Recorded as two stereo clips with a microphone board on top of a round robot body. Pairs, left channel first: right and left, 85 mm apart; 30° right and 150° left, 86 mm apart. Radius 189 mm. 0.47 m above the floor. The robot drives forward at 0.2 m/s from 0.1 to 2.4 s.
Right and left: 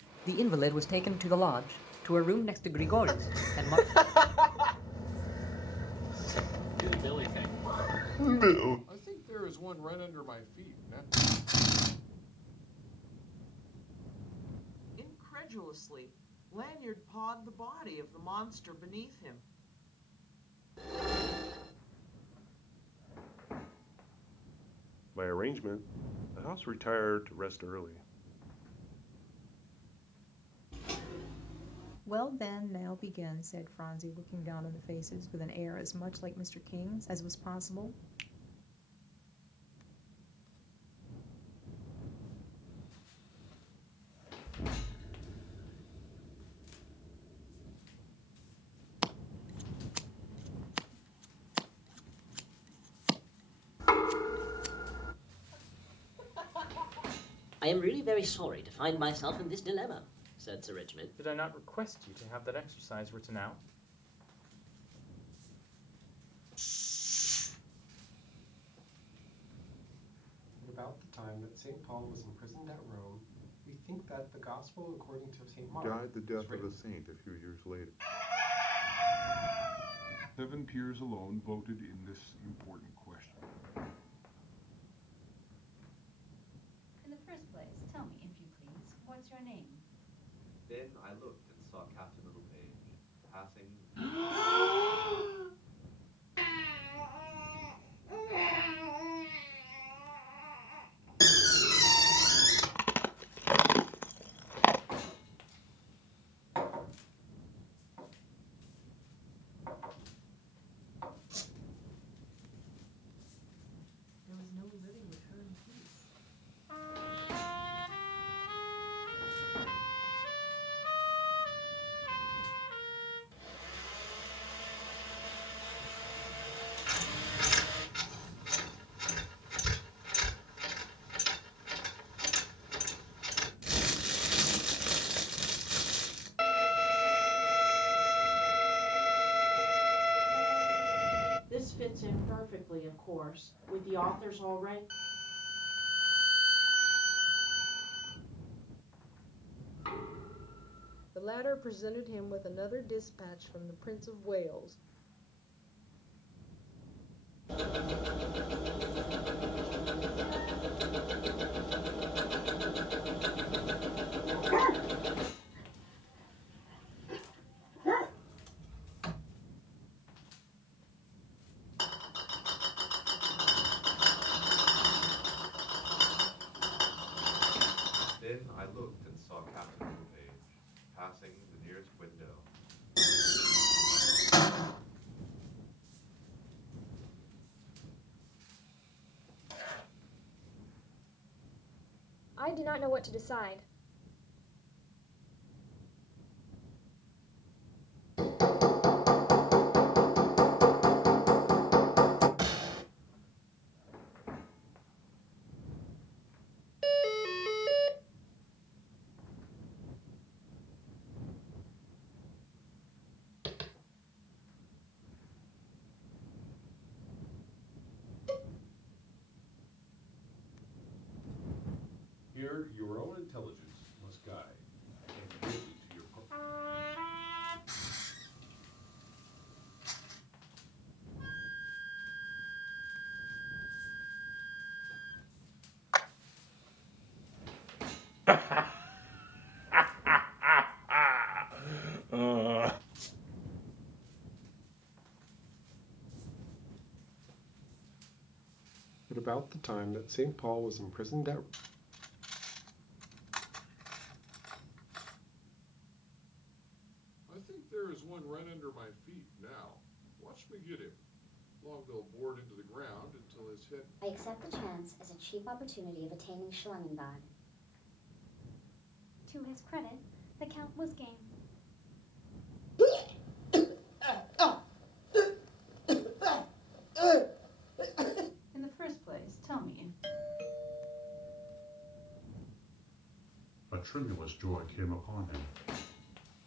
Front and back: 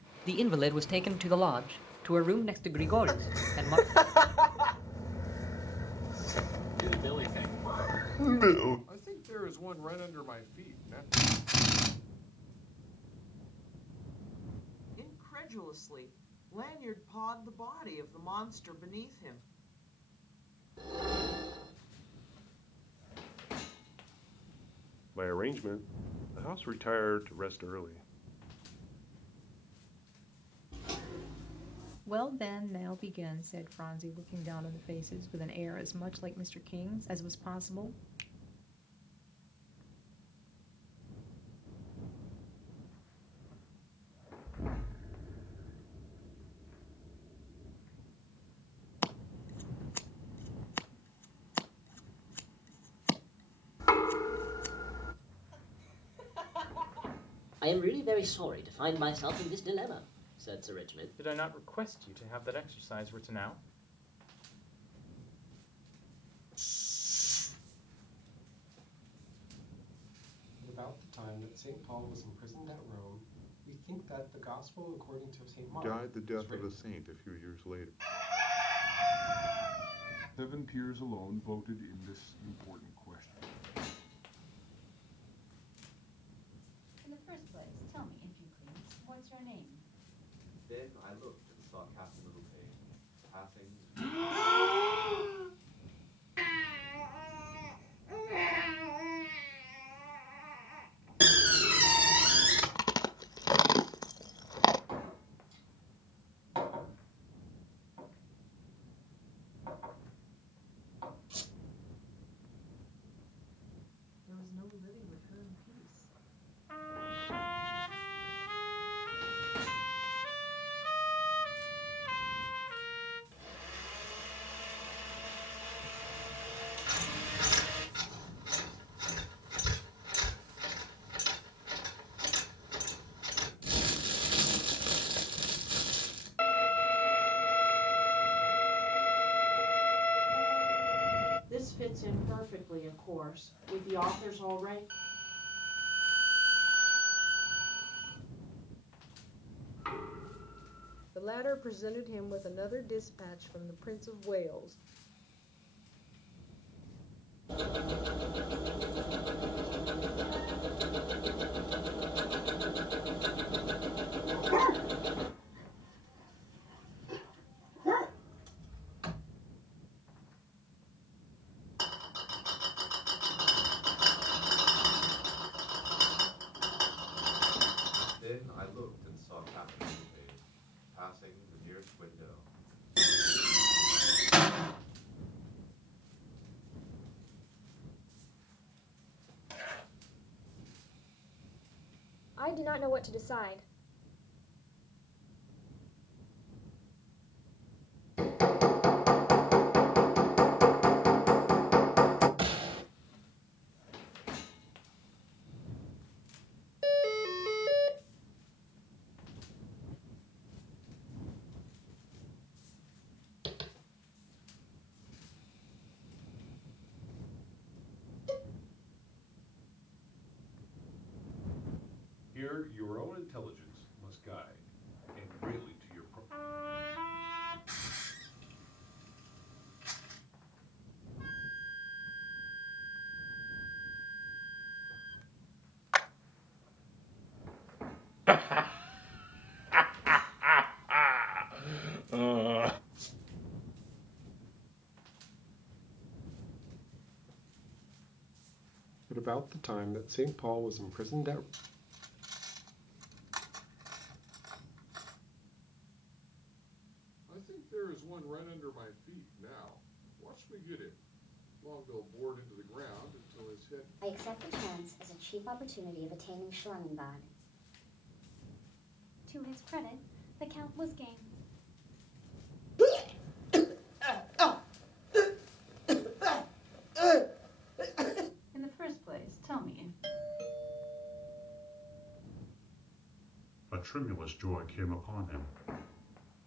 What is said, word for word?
The invalid was taken to the lodge, to a room next to Grigori, and Mar- Do the Billy thing. No. I think there is one right under my feet. Incredulously, Lanyard pawed the body of the monster beneath him. By arrangement, the house retired to rest early. Well, then, now begin, said Phronsie, looking down on the faces with an air as much like Mister King's as was possible. I am really very sorry to find myself in this dilemma, said Sir Richmond. Did I not request you to have that exercise written out? At about the time that Saint Paul was imprisoned at Rome, we think that the Gospel according to Saint Mark died the death of a saint a few years later. Seven peers alone voted in this important question. In the first place, tell me, if you please, what's your name? Then I looked and saw Captain Littlepage passing. There was no living with her in peace. This fits in perfectly, of course, with the author's already... The latter presented him with another dispatch from the Prince of Wales. Then I looked and saw Captain Littlepage passing the nearest window. I do not know what to decide. Here, your own intelligence must guide, and greatly to your pro- uh. At about the time that Saint Paul was imprisoned at There is one right under my feet now. Watch me get him. Longbill bored into the ground until his head... I accept the chance as a cheap opportunity of attaining Schlangenbad. To his credit, the Count was game. In the first place, tell me. A tremulous joy came upon him.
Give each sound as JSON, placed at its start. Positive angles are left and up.
{"t": 0.3, "sound": "a man speaking", "azimuth_deg": -110, "distance_m": 0.8}
{"t": 2.8, "sound": "laughter", "azimuth_deg": -65, "distance_m": 1.0}
{"t": 8.9, "sound": "a man speaking", "azimuth_deg": -90, "distance_m": 1.2}
{"t": 11.1, "sound": "a drill", "azimuth_deg": -125, "distance_m": 2.5}
{"t": 15.0, "sound": "a woman speaking", "azimuth_deg": -70, "distance_m": 1.4}
{"t": 20.8, "sound": "a whoosh", "azimuth_deg": 175, "distance_m": 1.5}
{"t": 25.1, "sound": "a man speaking", "azimuth_deg": -65, "distance_m": 0.8}
{"t": 30.7, "sound": "footsteps", "azimuth_deg": -170, "distance_m": 2.5}
{"t": 32.1, "sound": "a woman speaking", "azimuth_deg": -140, "distance_m": 1.0}
{"t": 38.2, "sound": "a finger snap", "azimuth_deg": 170, "distance_m": 0.8}
{"t": 44.5, "sound": "an explosion", "azimuth_deg": -155, "distance_m": 0.9}
{"t": 49.0, "sound": "scissors", "azimuth_deg": 20, "distance_m": 0.7}
{"t": 53.8, "sound": "knocking", "azimuth_deg": -65, "distance_m": 0.7}
{"t": 55.2, "sound": "laughter", "azimuth_deg": -120, "distance_m": 4.5}
{"t": 57.6, "sound": "a man speaking", "azimuth_deg": -175, "distance_m": 1.8}
{"t": 61.2, "sound": "a man speaking", "azimuth_deg": -85, "distance_m": 1.3}
{"t": 66.6, "sound": "a hiss", "azimuth_deg": -175, "distance_m": 1.9}
{"t": 70.6, "sound": "a man speaking", "azimuth_deg": 155, "distance_m": 4.5}
{"t": 75.7, "sound": "a man speaking", "azimuth_deg": -110, "distance_m": 1.4}
{"t": 78.0, "sound": "a bird", "azimuth_deg": -155, "distance_m": 1.3}
{"t": 80.4, "sound": "a man speaking", "azimuth_deg": -40, "distance_m": 1.3}
{"t": 87.0, "sound": "a woman speaking", "azimuth_deg": 175, "distance_m": 6.0}
{"t": 90.7, "sound": "a man speaking", "azimuth_deg": 180, "distance_m": 5.5}
{"t": 94.0, "sound": "a gasp", "azimuth_deg": -115, "distance_m": 2.0}
{"t": 96.4, "sound": "a baby crying", "azimuth_deg": -145, "distance_m": 4.5}
{"t": 101.2, "sound": "a door slam", "azimuth_deg": -140, "distance_m": 1.6}
{"t": 102.8, "sound": "chewing", "azimuth_deg": -30, "distance_m": 0.5}
{"t": 104.9, "sound": "a clink", "azimuth_deg": 155, "distance_m": 4.0}
{"t": 111.3, "sound": "a squeak", "azimuth_deg": 145, "distance_m": 1.1}
{"t": 114.3, "sound": "a woman speaking", "azimuth_deg": 180, "distance_m": 5.0}
{"t": 116.7, "sound": "a trumpet", "azimuth_deg": -110, "distance_m": 1.6}
{"t": 123.3, "sound": "a blender", "azimuth_deg": -145, "distance_m": 4.5}
{"t": 126.9, "sound": "a squeak", "azimuth_deg": 180, "distance_m": 6.0}
{"t": 133.6, "sound": "crumpling", "azimuth_deg": 170, "distance_m": 1.6}
{"t": 136.4, "sound": "a violin", "azimuth_deg": 10, "distance_m": 0.7}
{"t": 141.5, "sound": "a woman speaking", "azimuth_deg": -160, "distance_m": 3.0}
{"t": 144.9, "sound": "a violin", "azimuth_deg": 125, "distance_m": 1.2}
{"t": 149.8, "sound": "knocking", "azimuth_deg": -115, "distance_m": 2.0}
{"t": 151.2, "sound": "a woman speaking", "azimuth_deg": -65, "distance_m": 1.0}
{"t": 157.5, "sound": "ticking", "azimuth_deg": 175, "distance_m": 5.0}
{"t": 164.3, "sound": "a dog barking", "azimuth_deg": -165, "distance_m": 4.5}
{"t": 168.1, "sound": "a sliding door", "azimuth_deg": -175, "distance_m": 3.5}
{"t": 171.8, "sound": "a rattle", "azimuth_deg": -150, "distance_m": 2.5}
{"t": 178.2, "sound": "a man speaking", "azimuth_deg": -170, "distance_m": 5.5}
{"t": 183.0, "sound": "a door slam", "azimuth_deg": -130, "distance_m": 0.9}
{"t": 189.5, "sound": "a zipper", "azimuth_deg": -135, "distance_m": 3.5}
{"t": 192.4, "sound": "a woman speaking", "azimuth_deg": -65, "distance_m": 1.0}
{"t": 198.2, "sound": "hammering", "azimuth_deg": -105, "distance_m": 1.2}
{"t": 202.4, "sound": "a gunshot", "azimuth_deg": 135, "distance_m": 0.9}
{"t": 206.8, "sound": "a doorbell", "azimuth_deg": 180, "distance_m": 1.5}
{"t": 213.4, "sound": "tapping", "azimuth_deg": 160, "distance_m": 1.3}
{"t": 218.3, "sound": "a cowbell", "azimuth_deg": -175, "distance_m": 6.0}
{"t": 222.3, "sound": "a man speaking", "azimuth_deg": -135, "distance_m": 3.5}
{"t": 226.3, "sound": "a trumpet", "azimuth_deg": -150, "distance_m": 4.0}
{"t": 227.7, "sound": "a hiss", "azimuth_deg": -145, "distance_m": 3.5}
{"t": 231.2, "sound": "a flute", "azimuth_deg": -135, "distance_m": 3.0}
{"t": 235.9, "sound": "a clap", "azimuth_deg": -120, "distance_m": 0.9}
{"t": 238.3, "sound": "laughter", "azimuth_deg": 105, "distance_m": 0.7}
{"t": 242.9, "sound": "a squeak", "azimuth_deg": 180, "distance_m": 3.5}
{"t": 249.1, "sound": "a man speaking", "azimuth_deg": -150, "distance_m": 1.1}
{"t": 251.5, "sound": "cutlery clinking", "azimuth_deg": -170, "distance_m": 1.0}
{"t": 257.3, "sound": "a man speaking", "azimuth_deg": -175, "distance_m": 5.5}
{"t": 264.0, "sound": "a woman speaking", "azimuth_deg": -150, "distance_m": 4.0}
{"t": 269.3, "sound": "a woman speaking", "azimuth_deg": -150, "distance_m": 2.5}
{"t": 272.8, "sound": "a shout", "azimuth_deg": -115, "distance_m": 1.7}
{"t": 278.5, "sound": "a woman speaking", "azimuth_deg": -140, "distance_m": 3.5}
{"t": 280.0, "sound": "a doorbell", "azimuth_deg": 160, "distance_m": 3.0}
{"t": 283.7, "sound": "a man speaking", "azimuth_deg": -120, "distance_m": 3.0}